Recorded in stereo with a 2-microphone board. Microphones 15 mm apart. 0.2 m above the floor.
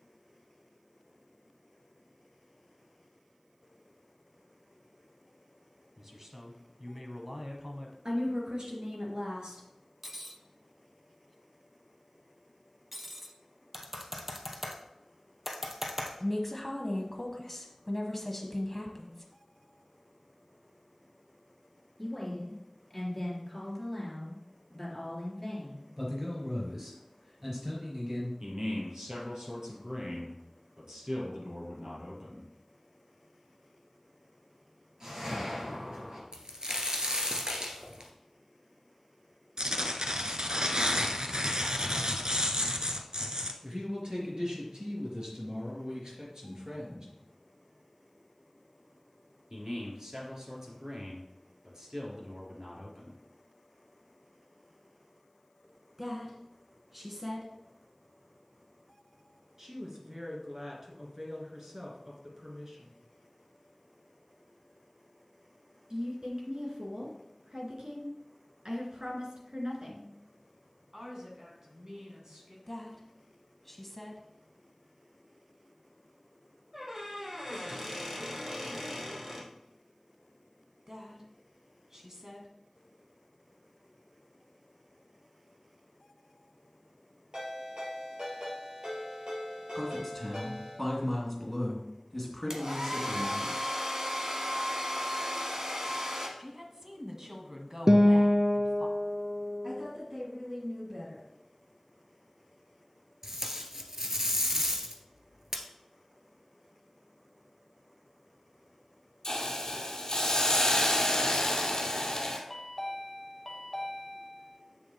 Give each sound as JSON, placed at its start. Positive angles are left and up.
{"t": 6.0, "sound": "a man speaking", "side_deg": -25, "distance_m": 1.4}
{"t": 8.1, "sound": "a woman speaking", "side_deg": -65, "distance_m": 2.5}
{"t": 10.0, "sound": "cutlery clinking", "side_deg": -10, "distance_m": 0.7}
{"t": 13.7, "sound": "typing on a keyboard", "side_deg": -10, "distance_m": 1.4}
{"t": 16.2, "sound": "a woman speaking", "side_deg": 5, "distance_m": 1.1}
{"t": 22.0, "sound": "a woman speaking", "side_deg": -5, "distance_m": 3.0}
{"t": 26.0, "sound": "a man speaking", "side_deg": -30, "distance_m": 4.5}
{"t": 28.4, "sound": "a man speaking", "side_deg": -55, "distance_m": 4.0}
{"t": 35.0, "sound": "a whoosh", "side_deg": -55, "distance_m": 3.5}
{"t": 36.3, "sound": "a crack", "side_deg": -60, "distance_m": 1.6}
{"t": 39.6, "sound": "tearing paper", "side_deg": -60, "distance_m": 0.8}
{"t": 43.6, "sound": "a man speaking", "side_deg": -55, "distance_m": 4.0}
{"t": 49.5, "sound": "a man speaking", "side_deg": -40, "distance_m": 3.0}
{"t": 56.0, "sound": "a woman speaking", "side_deg": -10, "distance_m": 2.0}
{"t": 59.6, "sound": "a woman speaking", "side_deg": -30, "distance_m": 2.5}
{"t": 65.9, "sound": "a woman speaking", "side_deg": -60, "distance_m": 2.5}
{"t": 70.9, "sound": "a woman speaking", "side_deg": -40, "distance_m": 2.0}
{"t": 72.7, "sound": "a woman speaking", "side_deg": 15, "distance_m": 1.2}
{"t": 76.7, "sound": "a squeak", "side_deg": -25, "distance_m": 3.0}
{"t": 80.9, "sound": "a woman speaking", "side_deg": -35, "distance_m": 1.7}
{"t": 87.3, "sound": "a ringtone", "side_deg": -75, "distance_m": 3.5}
{"t": 89.8, "sound": "a man speaking", "side_deg": -5, "distance_m": 2.5}
{"t": 92.5, "sound": "a hair dryer", "side_deg": -45, "distance_m": 1.2}
{"t": 96.4, "sound": "a woman speaking", "side_deg": -30, "distance_m": 1.4}
{"t": 97.9, "sound": "a guitar", "side_deg": -40, "distance_m": 0.9}
{"t": 99.6, "sound": "a woman speaking", "side_deg": -25, "distance_m": 2.0}
{"t": 103.2, "sound": "tape being pulled", "side_deg": -35, "distance_m": 1.1}
{"t": 109.2, "sound": "a hiss", "side_deg": 35, "distance_m": 1.5}
{"t": 112.5, "sound": "a chime", "side_deg": 15, "distance_m": 1.5}